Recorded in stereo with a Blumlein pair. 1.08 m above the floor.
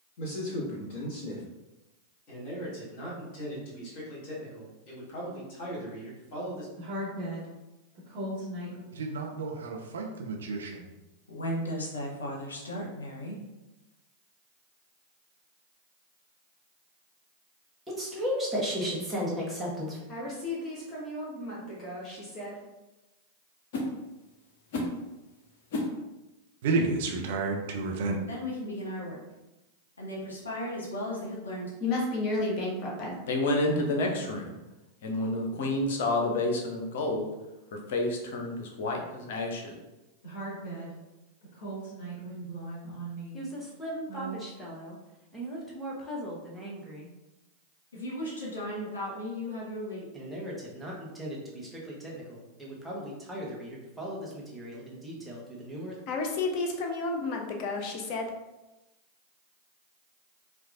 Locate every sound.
0.2 s a man speaking: 50° left, 1.4 m
2.3 s a man speaking: 45° left, 1.6 m
6.8 s a woman speaking: 45° right, 1.1 m
8.9 s a man speaking: 65° right, 0.6 m
11.3 s a woman speaking: 70° left, 0.9 m
17.9 s a woman speaking: straight ahead, 1.2 m
20.1 s a woman speaking: 30° left, 1.0 m
23.7 s a whoosh: 55° left, 0.6 m
26.6 s a man speaking: 55° right, 0.7 m
28.3 s a woman speaking: 70° left, 0.9 m
31.8 s a woman speaking: 35° left, 1.1 m
33.3 s a man speaking: 55° left, 0.7 m
40.2 s a woman speaking: 50° left, 1.7 m
43.3 s a woman speaking: 5° left, 1.0 m
47.9 s a woman speaking: 60° left, 1.2 m
50.1 s a man speaking: 5° right, 1.0 m
56.1 s a woman speaking: 40° left, 0.6 m